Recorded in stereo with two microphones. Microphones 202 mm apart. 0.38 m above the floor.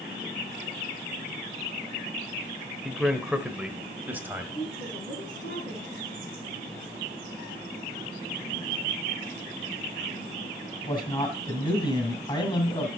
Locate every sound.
2.9 s a man speaking: centre (ahead or behind), 1.2 m; by 4.4 s 10° right (ahead or behind), 2 m
4.5 s a woman speaking: 65° left (ahead or behind), 3 m
10.8 s a man speaking: 25° left (ahead or behind), 2.5 m